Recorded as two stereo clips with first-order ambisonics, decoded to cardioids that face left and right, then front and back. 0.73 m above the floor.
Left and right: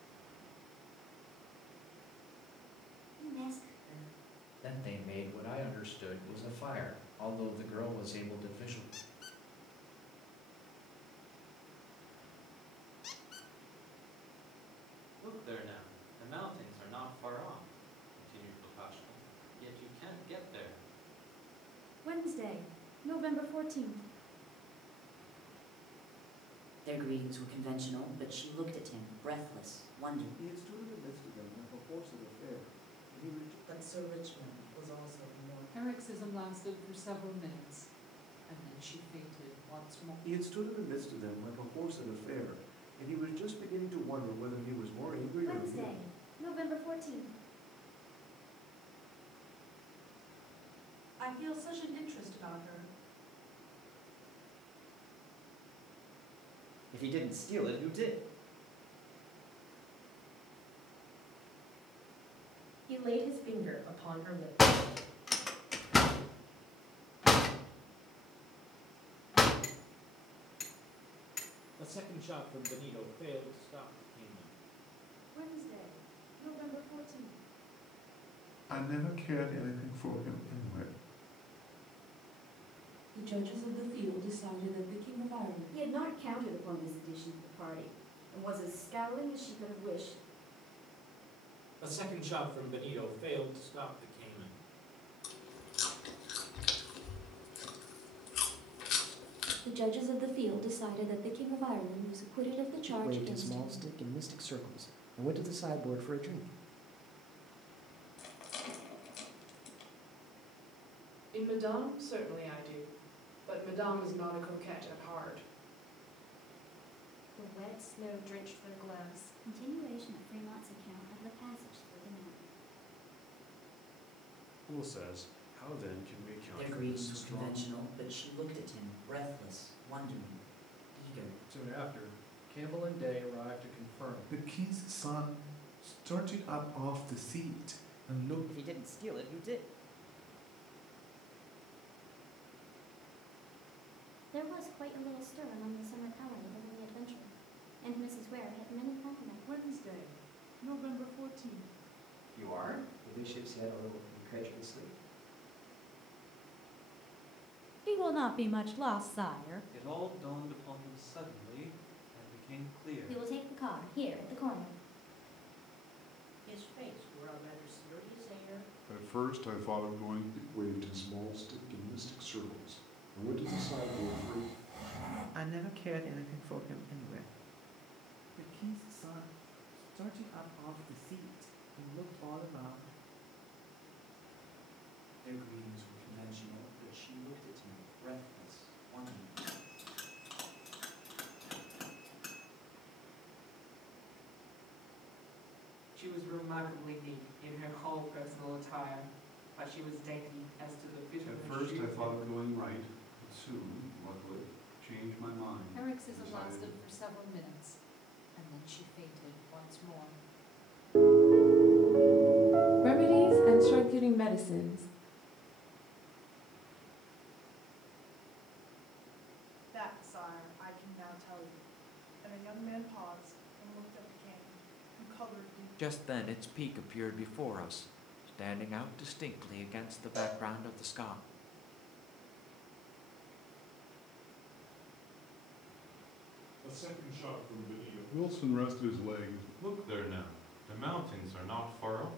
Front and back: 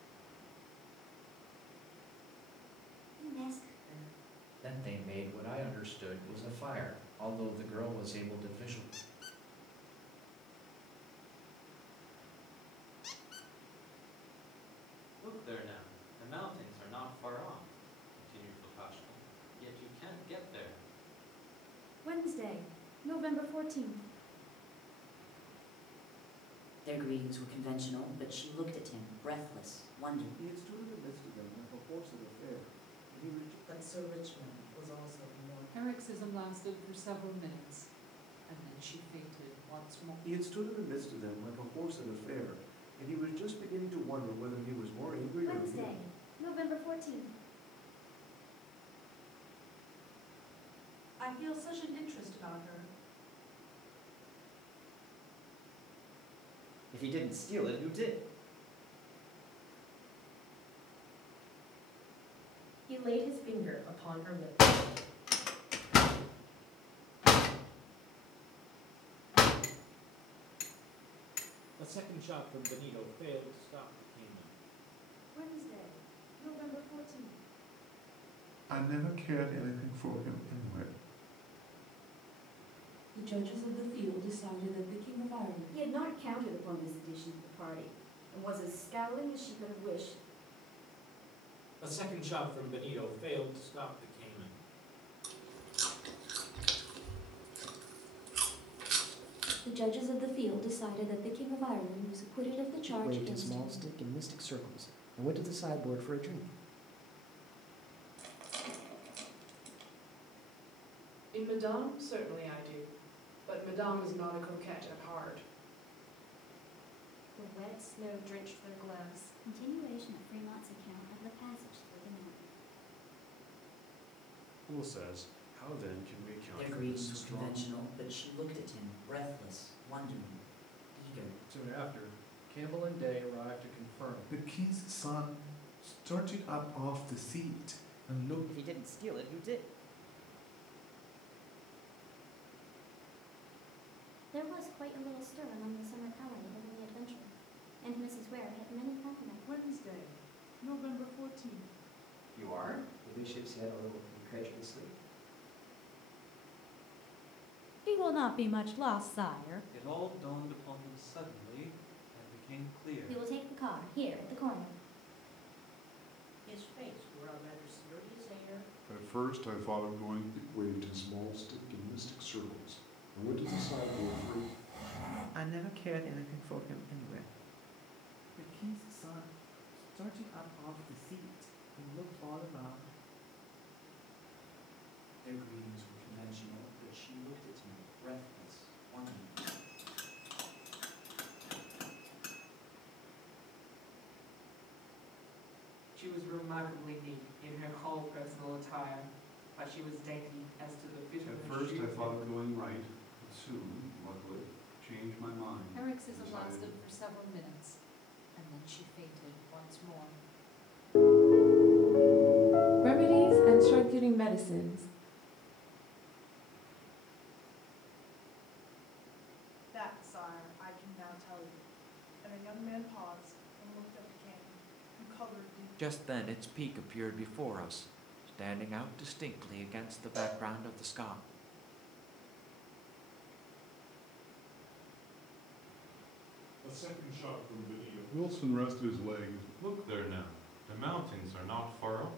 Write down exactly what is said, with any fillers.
Then they made what I understood was a fire, although the girl was able to visualize. Look there now, the mountains are not far off, continued Lukashka, yet you can't get there. Wednesday, November fourteenth. Their greetings were conventional, but she looked at him, breathless, wondering. He had stood in the midst of them in a proposal affair. He but Sir Richmond was also more. Paroxysm lasted for several minutes, and then she fainted once more. He had stood in the midst of them like a horse at a fair, and he was just beginning to wonder whether he was more angry or Wednesday, November fourteenth. I feel such an interest about her. If he didn't steal it, who did? He laid his finger upon her lips. A second shot from Benito failed to stop the cannon. Wednesday, November fourteenth. I never cared anything for him anyway. The judges of the field decided that the King of Ireland... He had not counted upon this addition to the party, and was as scowling as she could have wished. A second shot from Benito failed to stop the cannon. The judges of the field decided that the King of Ireland was acquitted of the charge against him. He waved his small stick in mystic circles and went to the sideboard for a drink. In Madame, certainly I do. But Madame is not a coquette at heart. The wet snow drenched their gloves. Continuation of Fremont's account of the passage through the mountain. Poole says, how then can we account for this was conventional, but she looked at him, breathless, wondering, eager. Soon after, Campbell and Day arrived to confirm. The king's son started up off the seat and looked. If he didn't steal it, who did? There was quite a little stir among the summer colony over the adventure, and Missus Ware had many compliments. Wednesday, November fourteenth. You are? The bishop said a little incredulously. He will not be much lost, sire. It all dawned upon him suddenly and became clear. We will take the car, here at the corner. His face wore a rather serious air. At first I thought of going, waved his small stick in mystic circles. I went to the sideboard for it. I never cared anything for him anyway. The king's son started up off the seat and looked all around. Their greetings were conventional, but she looked at him, breathless, wondering. She was remarkably neat in her whole personal attire, but she was dainty as to the fit of her shoes. At first I thought of going right. Soon, luckily, changed my mind. Paroxysm lasted for several minutes, and then she fainted once more. Remedies and strengthening medicines. That, sire, I can now tell you. And a young man paused and looked at the cannon, who colored deeply. Just then its peak appeared before us, standing out distinctly against the background of the sky. A second shot from Benito. Wilson rested his legs. Look there now. The mountains are not far off.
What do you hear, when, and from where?
3.2 s a woman speaking: 110° right, 3 m
4.6 s a man speaking: 110° left, 1.7 m
8.9 s a squeak: 50° left, 0.6 m
15.2 s a man speaking: 60° right, 1.8 m
22.1 s a woman speaking: 115° right, 1.0 m
26.9 s a man speaking: 50° right, 1.7 m
30.4 s a man speaking: 150° left, 1.0 m
33.7 s a woman speaking: 90° right, 3 m
35.7 s a woman speaking: 175° right, 1.2 m
40.2 s a man speaking: 115° right, 1.7 m
45.5 s a woman speaking: 10° left, 1.7 m
51.2 s a woman speaking: 100° right, 4 m
56.9 s a man speaking: 105° right, 1.1 m
62.9 s a woman speaking: 90° right, 3.5 m
64.6 s a door slam: 20° left, 0.7 m
69.6 s hammering: 15° left, 2.5 m
71.8 s a man speaking: 175° right, 0.8 m
75.3 s a woman speaking: 110° right, 4 m
78.7 s a man speaking: 155° left, 1.5 m
83.2 s a woman speaking: 105° right, 4 m
85.7 s a woman speaking: 120° right, 1.6 m
91.8 s a man speaking: 80° right, 2.5 m
95.2 s chewing: 130° left, 1.1 m
99.7 s a woman speaking: 85° right, 1.5 m
102.9 s a man speaking: 110° right, 0.8 m
108.2 s a rattle: 140° left, 1.3 m
111.3 s a woman speaking: 135° right, 3 m
117.4 s a woman speaking: 60° left, 1.0 m
119.5 s a woman speaking: 5° right, 0.8 m
124.7 s a man speaking: 155° left, 0.8 m
126.6 s a man speaking: 60° right, 2 m
131.5 s a man speaking: 175° right, 1.3 m
134.3 s a man speaking: 60° right, 1.1 m
138.5 s a man speaking: 165° right, 0.5 m
144.3 s a woman speaking: 110° right, 1.2 m
149.5 s a woman speaking: 50° right, 1.2 m
152.3 s a man speaking: 95° right, 4 m
157.9 s a woman speaking: 5° right, 0.5 m
159.7 s a man speaking: 25° left, 1.5 m
163.1 s a woman speaking: 150° left, 1.4 m
166.5 s a man speaking: 110° right, 3.5 m
168.9 s a man speaking: 95° left, 0.8 m
170.3 s a man speaking: 25° right, 1.5 m
173.4 s snoring: 135° right, 3 m
175.3 s a man speaking: 140° right, 0.8 m
178.4 s a man speaking: 80° right, 0.7 m
185.2 s a man speaking: 105° right, 4 m
189.1 s a bell: 5° left, 1.9 m
196.0 s a woman speaking: 135° right, 4 m
201.3 s a man speaking: 95° right, 4 m
205.7 s a woman speaking: 40° left, 1.4 m
210.9 s a piano: 25° right, 0.6 m
212.8 s a woman speaking: 100° left, 0.7 m
219.7 s a woman speaking: 60° right, 1.7 m
225.8 s a man speaking: 115° left, 0.6 m
230.2 s a cowbell: 130° right, 3 m
236.6 s a man speaking: 135° right, 1.9 m
238.1 s a man speaking: 100° left, 0.7 m
239.6 s a man speaking: 160° right, 2 m